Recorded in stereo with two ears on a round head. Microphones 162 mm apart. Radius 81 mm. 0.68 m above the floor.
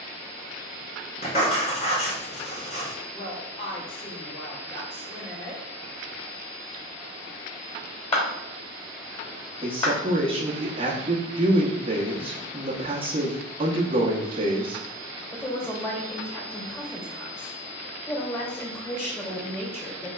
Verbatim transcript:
Well, I've seen wild ducks swim in it. A separation of the active doing phase from the passive undergoing phase. But there was a light in Captain Puffin's house. He had a less impressionable nature, but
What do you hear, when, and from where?
1.2 s writing: 35° left (ahead or behind), 1.6 m
3.1 s a woman speaking: 25° left (ahead or behind), 1.7 m
8.1 s a clap: 35° left (ahead or behind), 1.8 m
9.6 s a man speaking: 30° right (ahead or behind), 1.0 m
15.3 s a woman speaking: 15° left (ahead or behind), 2.0 m